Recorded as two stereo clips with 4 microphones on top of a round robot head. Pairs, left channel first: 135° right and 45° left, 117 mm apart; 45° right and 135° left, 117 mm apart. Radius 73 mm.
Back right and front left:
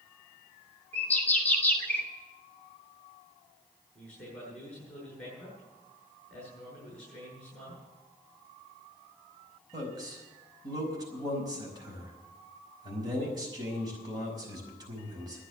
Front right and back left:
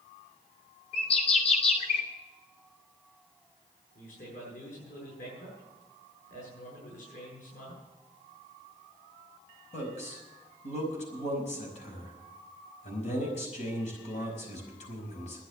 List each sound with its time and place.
0.9 s a bird: 60° right, 2.5 m
4.0 s a man speaking: 55° right, 8.5 m
9.7 s a man speaking: 15° right, 5 m